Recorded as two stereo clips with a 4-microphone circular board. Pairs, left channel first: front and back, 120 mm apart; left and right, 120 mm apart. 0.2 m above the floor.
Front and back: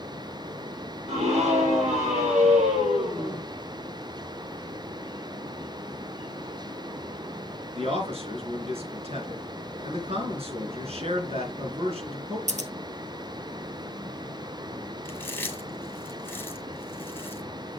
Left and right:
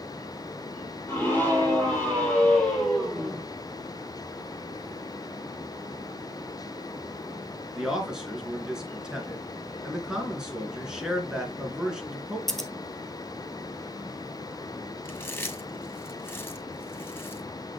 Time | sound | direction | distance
1.1 | a scream | 165° left | 6 m
7.8 | a man speaking | 175° right | 3 m
12.5 | scissors | 175° left | 1.7 m
15.1 | chewing | 45° left | 1.6 m